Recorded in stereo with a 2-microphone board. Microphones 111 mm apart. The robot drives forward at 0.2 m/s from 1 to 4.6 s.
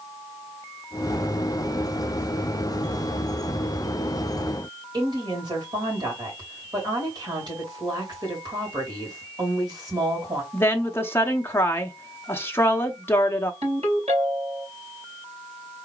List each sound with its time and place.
4.9 s a woman speaking: 40° right (ahead or behind), 3 m
10.5 s a woman speaking: 20° left (ahead or behind), 0.9 m
13.6 s a ringtone: 70° right (ahead or behind), 3 m